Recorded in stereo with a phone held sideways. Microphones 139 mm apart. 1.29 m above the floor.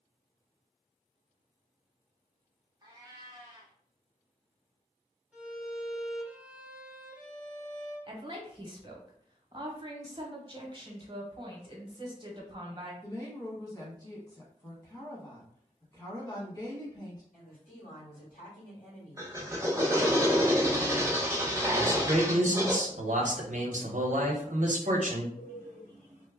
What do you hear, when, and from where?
2.8 s a cat meowing: 30° right (ahead or behind), 0.7 m
5.3 s a violin: 10° right (ahead or behind), 1.0 m
8.1 s a woman speaking: 35° right (ahead or behind), 0.9 m
13.0 s a woman speaking: 25° left (ahead or behind), 1.5 m
17.3 s a woman speaking: 70° left (ahead or behind), 2.0 m
19.2 s a drill: 20° right (ahead or behind), 0.8 m
21.8 s a man speaking: 60° right (ahead or behind), 0.8 m
25.4 s a bird: 75° left (ahead or behind), 1.1 m